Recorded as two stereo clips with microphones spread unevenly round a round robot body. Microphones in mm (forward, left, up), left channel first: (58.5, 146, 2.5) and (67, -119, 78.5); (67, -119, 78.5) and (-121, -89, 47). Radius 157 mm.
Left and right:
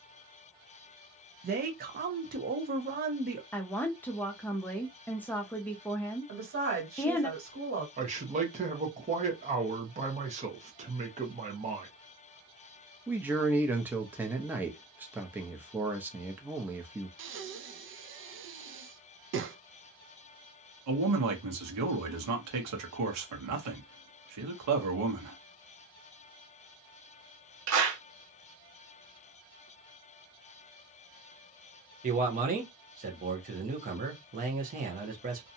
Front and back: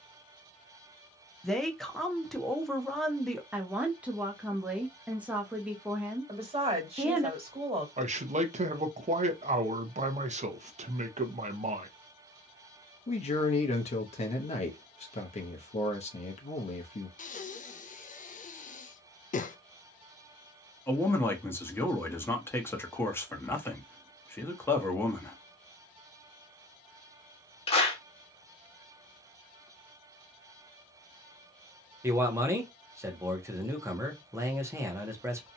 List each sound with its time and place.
1.4 s a woman speaking: 120° right, 0.8 m
3.5 s a woman speaking: 120° left, 0.6 m
6.3 s a woman speaking: 135° right, 1.7 m
8.0 s a man speaking: 160° right, 0.7 m
13.1 s a man speaking: 20° left, 0.7 m
17.2 s breathing: 50° right, 0.6 m
20.9 s a man speaking: 90° right, 1.1 m
27.7 s a clap: 70° right, 1.2 m
32.0 s a man speaking: 145° right, 0.9 m